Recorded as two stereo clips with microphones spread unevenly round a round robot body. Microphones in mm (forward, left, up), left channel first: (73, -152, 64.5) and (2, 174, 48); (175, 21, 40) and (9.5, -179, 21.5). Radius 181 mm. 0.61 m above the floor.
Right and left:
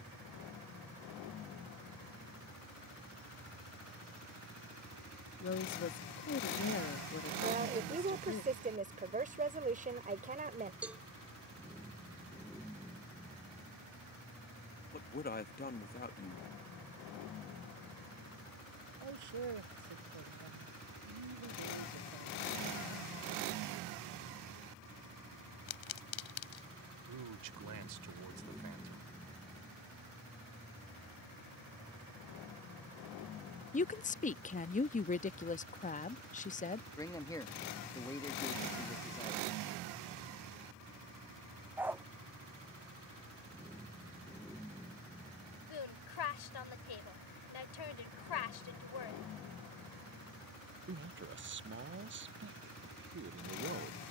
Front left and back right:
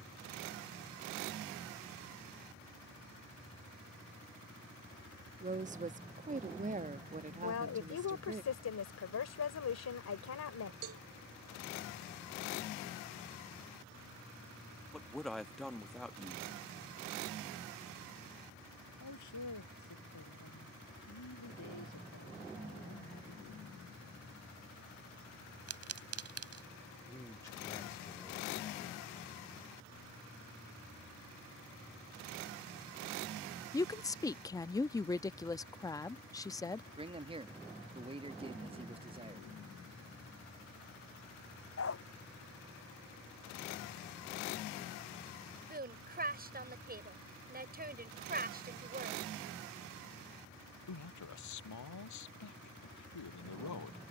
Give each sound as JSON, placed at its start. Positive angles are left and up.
{"t": 5.4, "sound": "a woman speaking", "azimuth_deg": -105}
{"t": 7.4, "sound": "a woman speaking", "azimuth_deg": 35}
{"t": 10.8, "sound": "a cowbell", "azimuth_deg": -170}
{"t": 14.9, "sound": "a man speaking", "azimuth_deg": -45}
{"t": 19.0, "sound": "a man speaking", "azimuth_deg": 95}
{"t": 25.7, "sound": "a pop", "azimuth_deg": -105}
{"t": 27.1, "sound": "a man speaking", "azimuth_deg": 135}
{"t": 33.7, "sound": "a woman speaking", "azimuth_deg": -25}
{"t": 37.0, "sound": "a man speaking", "azimuth_deg": -155}
{"t": 41.8, "sound": "a dog barking", "azimuth_deg": 20}
{"t": 45.7, "sound": "a woman speaking", "azimuth_deg": -75}
{"t": 50.9, "sound": "a man speaking", "azimuth_deg": 45}